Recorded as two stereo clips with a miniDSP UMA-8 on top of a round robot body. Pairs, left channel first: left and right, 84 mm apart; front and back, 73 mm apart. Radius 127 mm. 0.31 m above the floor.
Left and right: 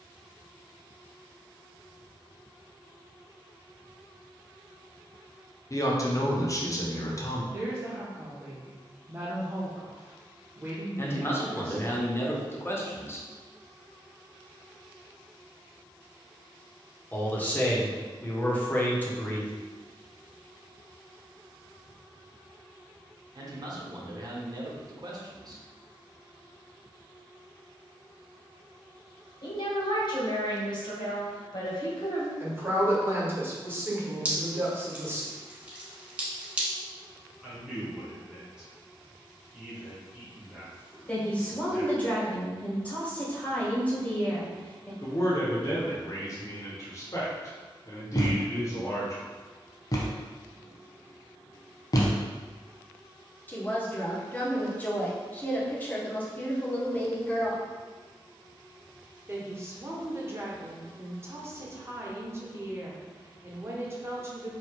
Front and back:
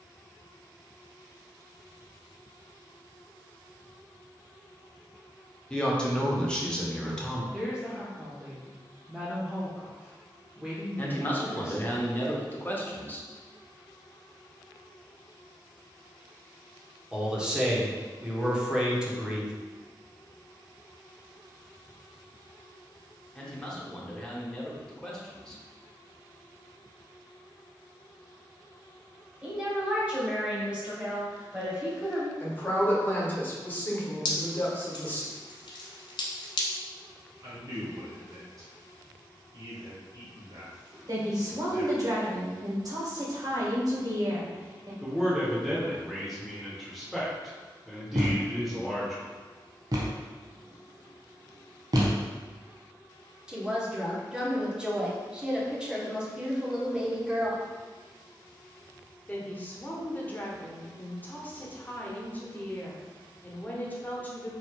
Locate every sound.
5.7 s a man speaking: 70° left, 1.0 m
7.5 s a woman speaking: 110° right, 1.0 m
11.0 s a man speaking: 50° left, 1.0 m
17.1 s a man speaking: 120° left, 1.2 m
23.4 s a man speaking: 80° right, 1.3 m
29.4 s a woman speaking: 105° left, 1.9 m
32.4 s a woman speaking: 50° right, 1.5 m
34.2 s dripping: 15° right, 0.8 m
37.4 s a man speaking: 170° right, 1.6 m
41.1 s a woman speaking: 160° left, 1.7 m
45.0 s a man speaking: 90° left, 1.1 m
48.1 s a thud: 140° left, 0.6 m
53.5 s a woman speaking: 120° left, 1.2 m
59.3 s a woman speaking: 55° right, 1.2 m